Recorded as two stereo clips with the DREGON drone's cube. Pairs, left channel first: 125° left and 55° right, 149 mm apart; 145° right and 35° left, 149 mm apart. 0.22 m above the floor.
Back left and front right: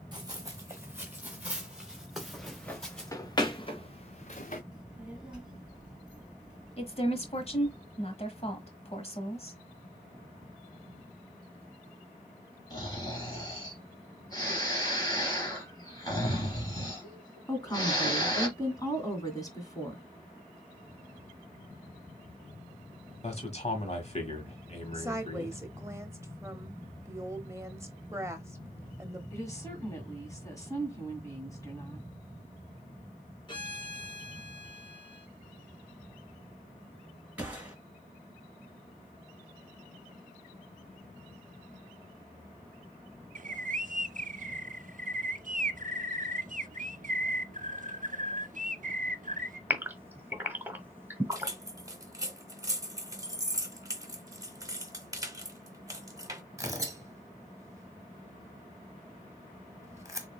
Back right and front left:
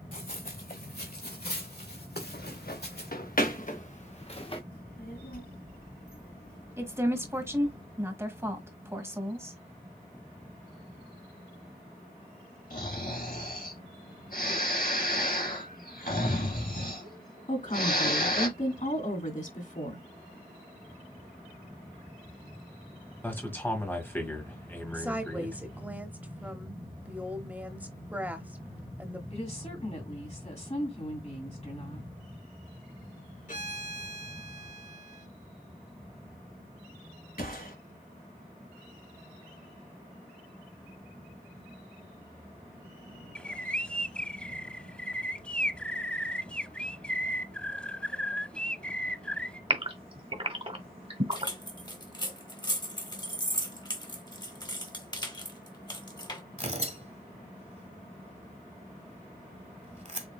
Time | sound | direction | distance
0.1 | running footsteps | 120° right | 1.5 m
2.2 | footsteps | 145° right | 1.4 m
4.7 | a child speaking | 140° right | 3.5 m
6.8 | a woman speaking | 100° left | 1.4 m
12.7 | snoring | 170° right | 3 m
17.5 | a woman speaking | 170° right | 2.5 m
23.2 | a man speaking | 140° left | 1.6 m
24.9 | a woman speaking | 25° right | 0.9 m
29.3 | a woman speaking | 170° right | 2.5 m
33.5 | a violin | 175° right | 2 m
37.4 | a gunshot | 135° right | 3.5 m
43.4 | a bird | 65° right | 0.6 m
49.7 | a gasp | 15° left | 1.4 m
51.3 | keys jangling | 110° right | 1.1 m
56.6 | tearing paper | 10° left | 1.4 m